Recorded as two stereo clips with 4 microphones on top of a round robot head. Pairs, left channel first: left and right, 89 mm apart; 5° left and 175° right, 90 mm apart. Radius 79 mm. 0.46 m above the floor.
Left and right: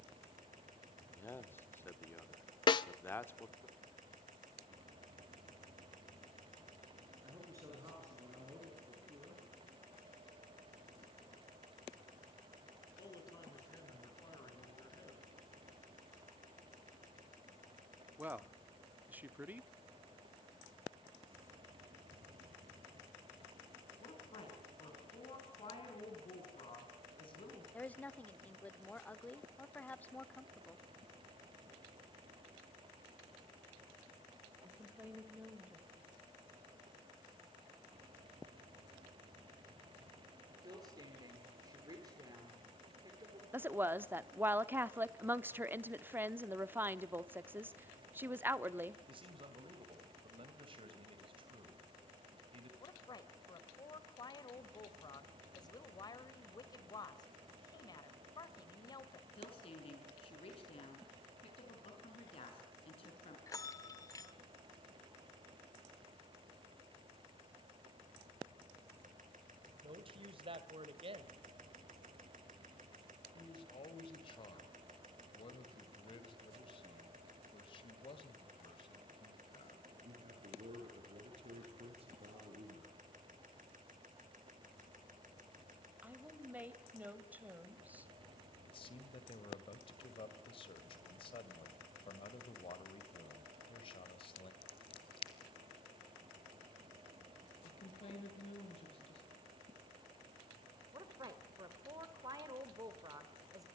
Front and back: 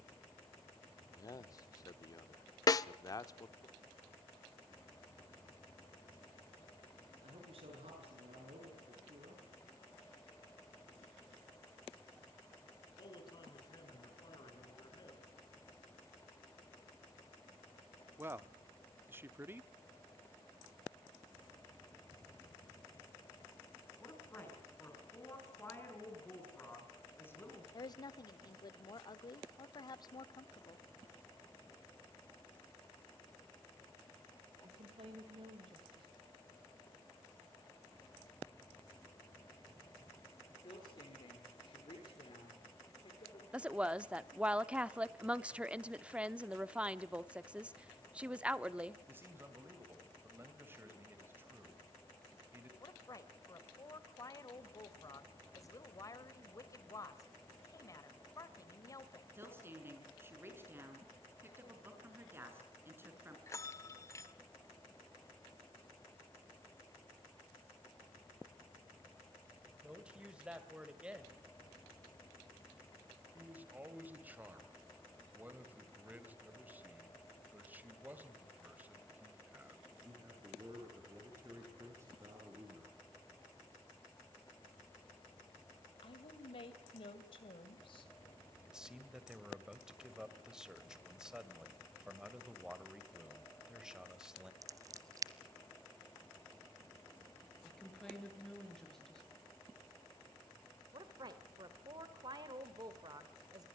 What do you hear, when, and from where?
1.1 s a man speaking: 30° left, 1.0 m
2.7 s a snare drum: 55° left, 0.7 m
7.2 s a man speaking: 150° right, 8.5 m
13.0 s a man speaking: 45° left, 7.5 m
18.2 s a man speaking: 140° right, 0.7 m
24.0 s a woman speaking: 70° left, 7.5 m
27.7 s a woman speaking: 20° left, 1.3 m
34.6 s a woman speaking: 165° right, 3 m
40.6 s a woman speaking: 45° right, 9 m
43.5 s a woman speaking: 115° right, 0.7 m
49.1 s a man speaking: 110° right, 3 m
52.8 s a woman speaking: 50° left, 2 m
59.4 s a woman speaking: 120° left, 5.5 m
63.5 s a bell: 50° left, 1.8 m
69.8 s a woman speaking: 95° right, 2 m
73.3 s a man speaking: 115° left, 2.5 m
80.0 s a man speaking: 110° right, 7 m
86.0 s a woman speaking: 20° right, 3 m
88.6 s a man speaking: 100° left, 2.5 m
94.6 s scissors: 130° left, 0.9 m
97.6 s a woman speaking: 85° left, 7.5 m
100.9 s a woman speaking: 135° right, 2 m